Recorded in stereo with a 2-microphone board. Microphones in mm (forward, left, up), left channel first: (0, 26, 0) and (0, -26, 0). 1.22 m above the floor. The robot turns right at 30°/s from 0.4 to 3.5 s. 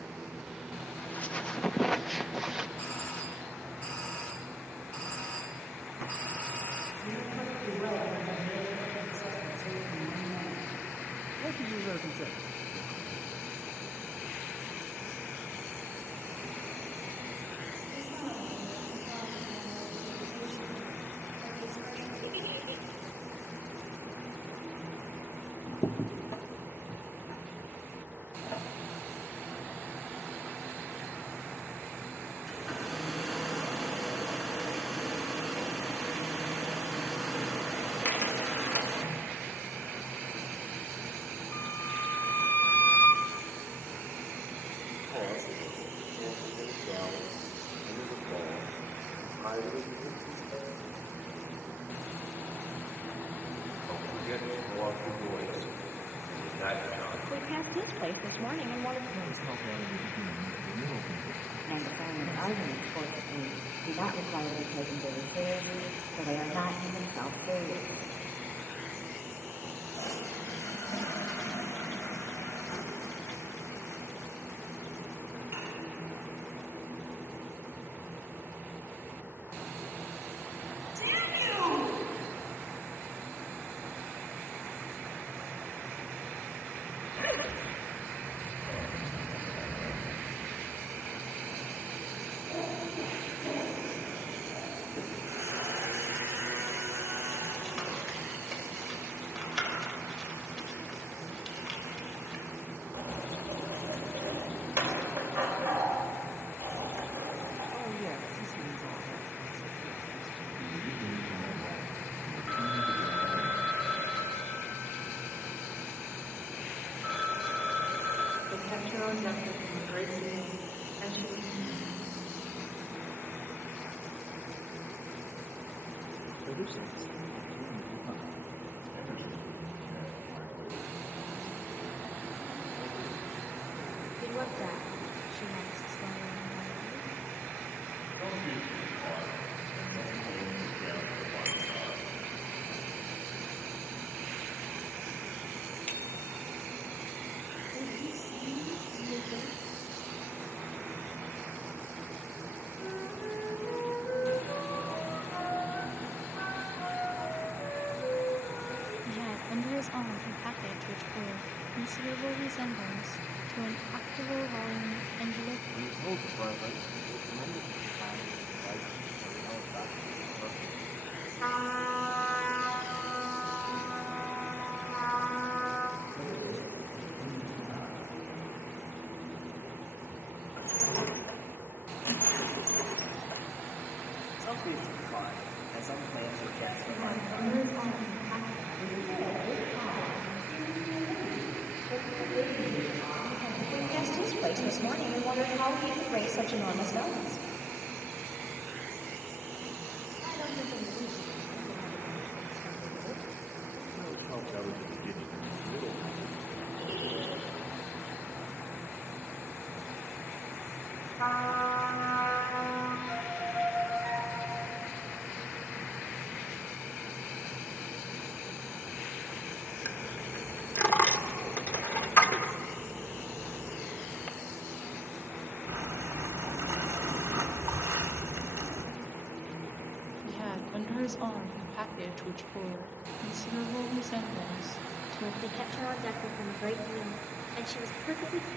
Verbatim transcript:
I can use that as a tip. We passed this place this morning and wanted to know how bad it was again after the mill opened. And the family arguments, fortunately, do not require to be taken very seriously, so they are not in themselves serious. Justice was a great deal, and she was It was that. She had to swallow her under his arm a package which bore considerable resemblance to an octavo volume envelope. We were told the president was tremendous at the time of the license to carry out documents in Russia. Some fish were caught, and some plants were cast in line. Under his arm a package. We passed his place this morning and wondered how he could raise such enormous melons. I don't think any of them would have a wonderful discovery of it. Well, it helped out at the beginning and the middle. Under his arm a package which bore considerable resemblance to a... They kept her on deck with them a great deal, and she was perfectly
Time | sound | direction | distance
1.0 | a squeak | 145° left | 0.5 m
2.8 | a doorbell | 40° left (ahead or behind) | 1.6 m
7.0 | a man speaking | 60° left (ahead or behind) | 9.5 m
11.4 | a man speaking | 5° left (ahead or behind) | 0.6 m
17.9 | a woman speaking | centre (ahead or behind) | 7.5 m
22.2 | a giggle | 50° right (ahead or behind) | 1.5 m
25.7 | a crack | 55° left (ahead or behind) | 0.9 m
32.5 | a hair dryer | 5° left (ahead or behind) | 4.5 m
38.0 | a camera shutter | 30° left (ahead or behind) | 2.5 m
41.5 | a violin | 40° left (ahead or behind) | 0.5 m
44.9 | a man speaking | 65° right (ahead or behind) | 1.7 m
50.5 | a cowbell | 75° left (ahead or behind) | 2.5 m
53.9 | a man speaking | 65° left (ahead or behind) | 5 m
57.3 | a woman speaking | 20° right (ahead or behind) | 1.1 m
59.1 | a man speaking | 65° right (ahead or behind) | 1.2 m
61.7 | a woman speaking | 35° left (ahead or behind) | 1.6 m
69.9 | a toilet flushing | 70° left (ahead or behind) | 3 m
75.5 | dishes clattering | 40° right (ahead or behind) | 8 m
81.0 | a shout | 55° right (ahead or behind) | 5.5 m
87.1 | a zipper | 35° left (ahead or behind) | 1.6 m
92.5 | a cat meowing | 55° left (ahead or behind) | 8.5 m
95.2 | a blender | 50° right (ahead or behind) | 8 m
97.7 | crumpling | 5° right (ahead or behind) | 6.5 m
102.9 | chopping | 30° right (ahead or behind) | 6 m
107.7 | a woman speaking | 15° left (ahead or behind) | 1.0 m
110.6 | a man speaking | 25° right (ahead or behind) | 3 m
112.5 | a phone ringing | 10° left (ahead or behind) | 3.5 m
118.5 | a woman speaking | 25° left (ahead or behind) | 2.5 m
121.5 | a ringtone | 85° left | 5.5 m
126.3 | a man speaking | 50° left (ahead or behind) | 1.0 m
128.9 | a man speaking | 25° right (ahead or behind) | 6 m
134.2 | a woman speaking | 5° right (ahead or behind) | 1.1 m
138.1 | a man speaking | 30° left (ahead or behind) | 5.5 m
141.4 | a bicycle bell | 35° right (ahead or behind) | 3 m
145.9 | a bicycle bell | 25° left (ahead or behind) | 3 m
147.7 | a woman speaking | 75° right (ahead or behind) | 1.5 m
152.8 | a flute | 45° left (ahead or behind) | 3 m
159.1 | a woman speaking | 5° left (ahead or behind) | 0.5 m
165.7 | a man speaking | 60° left (ahead or behind) | 1.2 m
171.4 | a trumpet | 35° left (ahead or behind) | 2.5 m
176.0 | a man speaking | 25° left (ahead or behind) | 10 m
180.6 | dishes clattering | 50° left (ahead or behind) | 0.9 m
184.4 | a man speaking | 70° left (ahead or behind) | 2.5 m
186.8 | a woman speaking | 50° right (ahead or behind) | 4.5 m
188.6 | a woman speaking | 25° right (ahead or behind) | 6.5 m
193.7 | a woman speaking | 80° left | 6 m
200.2 | a woman speaking | 70° right (ahead or behind) | 1.8 m
203.9 | a man speaking | 30° left (ahead or behind) | 1.5 m
206.8 | a giggle | 5° right (ahead or behind) | 9.5 m
211.2 | a trumpet | 75° left (ahead or behind) | 3 m
213.1 | a violin | 15° right (ahead or behind) | 7 m
219.8 | a dropped coin | 40° left (ahead or behind) | 1.2 m
225.7 | breathing | 60° right (ahead or behind) | 1.4 m
230.2 | a woman speaking | centre (ahead or behind) | 1.0 m
235.4 | a woman speaking | 5° right (ahead or behind) | 0.9 m